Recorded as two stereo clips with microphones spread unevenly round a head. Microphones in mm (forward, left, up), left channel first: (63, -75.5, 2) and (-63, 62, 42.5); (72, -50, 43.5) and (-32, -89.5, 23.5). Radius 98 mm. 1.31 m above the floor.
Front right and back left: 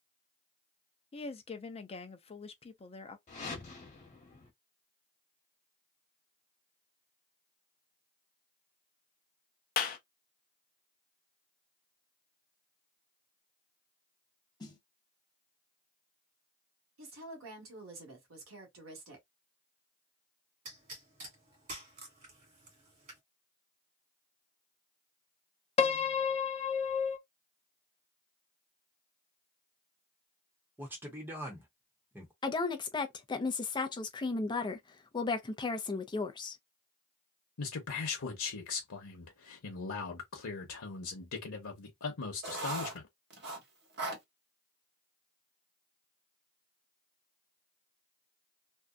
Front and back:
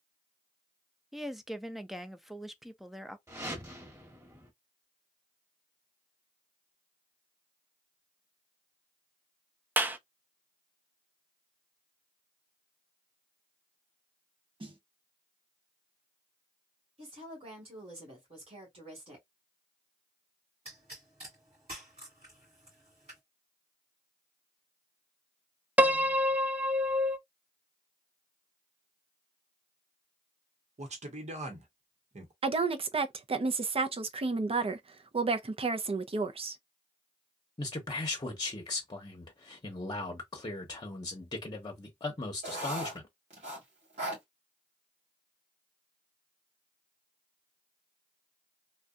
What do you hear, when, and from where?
1.1 s a woman speaking: 80° right, 0.5 m
3.3 s a whoosh: 95° right, 1.2 m
9.8 s a clap: 85° right, 0.5 m
14.6 s a snare drum: 115° right, 1.0 m
17.0 s a woman speaking: 155° left, 1.4 m
20.6 s a pop: 140° left, 1.7 m
25.8 s a piano: 90° right, 0.6 m
30.8 s a man speaking: 145° right, 0.9 m
32.4 s a woman speaking: 120° right, 0.5 m
37.6 s a man speaking: 30° right, 0.8 m
42.4 s writing: 170° left, 1.4 m